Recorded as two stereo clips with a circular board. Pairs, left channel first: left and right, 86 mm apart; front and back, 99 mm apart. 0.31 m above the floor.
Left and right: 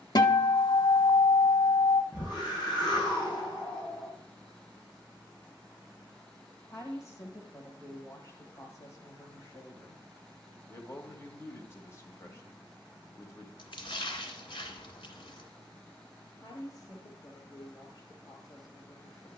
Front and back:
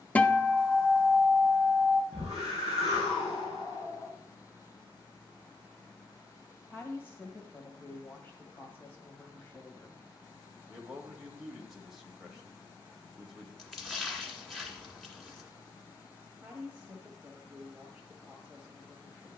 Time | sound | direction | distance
0.1 | a guitar | 70° left | 0.6 m
2.1 | a whoosh | 55° left | 5 m
6.7 | a woman speaking | 60° left | 1.8 m
10.7 | a man speaking | 95° left | 1.7 m
13.6 | a splash | 90° left | 1.7 m
16.4 | a woman speaking | 105° left | 1.5 m